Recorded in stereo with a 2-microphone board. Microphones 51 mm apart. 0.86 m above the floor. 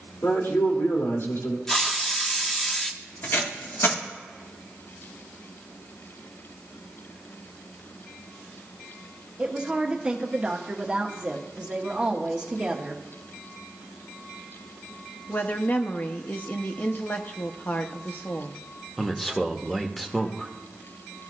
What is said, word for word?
But you'll realize, Mister It was hard to think of the doctor without Zip, as they were always together. Whether memory is in the intellectual part of the soul. On its swelled light smoke.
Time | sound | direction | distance
0.2 | a man speaking | 70° left (ahead or behind) | 2.5 m
1.7 | a hiss | 5° left (ahead or behind) | 0.7 m
3.2 | tape being pulled | 60° left (ahead or behind) | 1.7 m
9.4 | a woman speaking | 20° right (ahead or behind) | 1.1 m
15.3 | a woman speaking | 35° left (ahead or behind) | 0.7 m
19.0 | a man speaking | 5° left (ahead or behind) | 0.9 m